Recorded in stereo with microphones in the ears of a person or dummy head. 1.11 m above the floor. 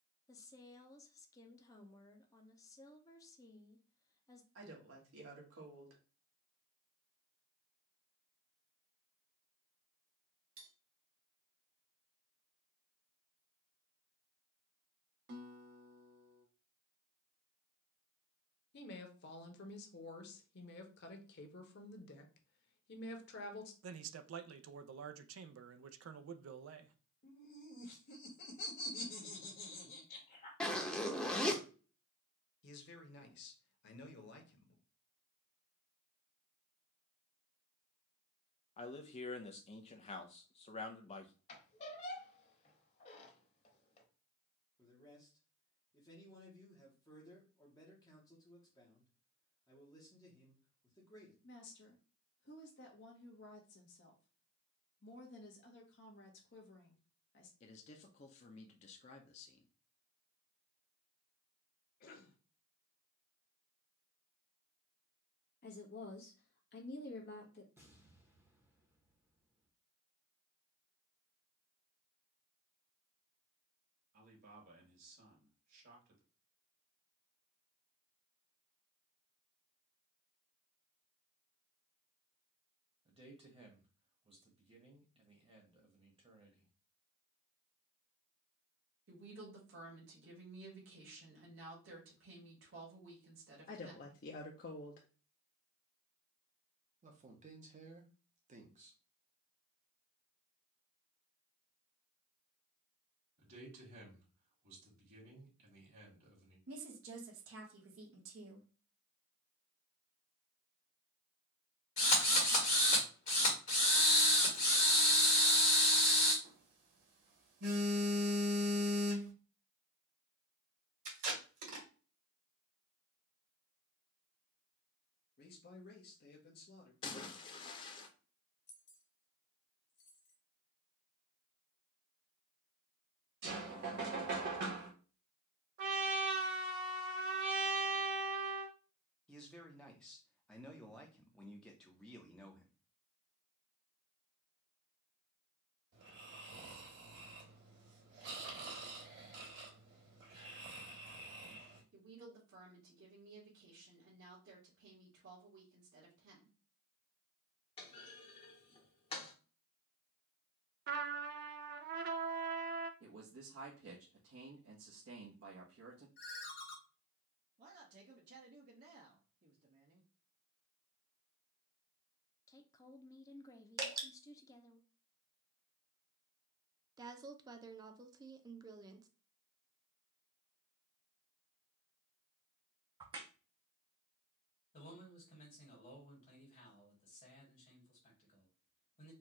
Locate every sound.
0.3 s a woman speaking: 20° left (ahead or behind), 0.6 m
4.5 s a woman speaking: 85° right, 1.5 m
10.6 s cutlery clinking: 40° right (ahead or behind), 1.4 m
15.3 s a guitar: 50° right (ahead or behind), 0.8 m
18.7 s a woman speaking: 60° left (ahead or behind), 1.0 m
23.8 s a man speaking: 85° right, 0.5 m
27.2 s laughter: 40° left (ahead or behind), 1.5 m
30.6 s a zipper: 5° left (ahead or behind), 0.6 m
32.6 s a man speaking: 65° left (ahead or behind), 1.0 m
38.8 s a man speaking: 35° left (ahead or behind), 0.6 m
41.5 s a squeak: 40° left (ahead or behind), 0.9 m
44.8 s a man speaking: 20° left (ahead or behind), 1.1 m
51.4 s a woman speaking: 55° left (ahead or behind), 1.2 m
57.6 s a man speaking: 40° left (ahead or behind), 0.5 m
62.0 s a cough: 50° left (ahead or behind), 0.9 m
65.6 s a woman speaking: 55° left (ahead or behind), 1.2 m
67.8 s an explosion: 15° right (ahead or behind), 0.9 m
74.1 s a man speaking: 50° right (ahead or behind), 2.5 m
83.0 s a man speaking: 30° right (ahead or behind), 1.1 m
89.1 s a woman speaking: 70° right (ahead or behind), 1.7 m
93.7 s a woman speaking: 45° left (ahead or behind), 0.5 m
97.0 s a man speaking: 35° right (ahead or behind), 0.8 m
103.4 s a man speaking: 60° right (ahead or behind), 2 m
106.7 s a woman speaking: 65° right (ahead or behind), 1.3 m
112.0 s a drill: 40° left (ahead or behind), 1.5 m
116.4 s a phone buzzing: 70° right (ahead or behind), 1.9 m
121.0 s tape being pulled: 55° right (ahead or behind), 1.4 m
125.4 s a man speaking: 50° left (ahead or behind), 1.0 m
127.0 s a splash: 30° left (ahead or behind), 0.7 m
128.7 s keys jangling: 40° left (ahead or behind), 0.9 m
133.4 s knocking: 60° right (ahead or behind), 1.2 m
135.8 s a trumpet: 55° right (ahead or behind), 1.5 m
139.3 s a man speaking: 5° left (ahead or behind), 0.8 m
145.9 s snoring: 85° right, 2 m
151.9 s a woman speaking: 70° right (ahead or behind), 1.6 m
157.8 s a clunk: 30° left (ahead or behind), 1.2 m
160.9 s a trumpet: 50° right (ahead or behind), 0.5 m
163.0 s a man speaking: 80° right, 1.1 m
166.2 s a ringtone: 65° left (ahead or behind), 1.6 m
167.6 s a man speaking: 50° right (ahead or behind), 2 m
172.5 s a woman speaking: 20° left (ahead or behind), 0.5 m
173.8 s dripping: 15° right (ahead or behind), 0.9 m
177.0 s a woman speaking: 25° right (ahead or behind), 0.6 m
183.0 s a crack: 35° right (ahead or behind), 0.8 m
184.7 s a man speaking: 40° left (ahead or behind), 1.9 m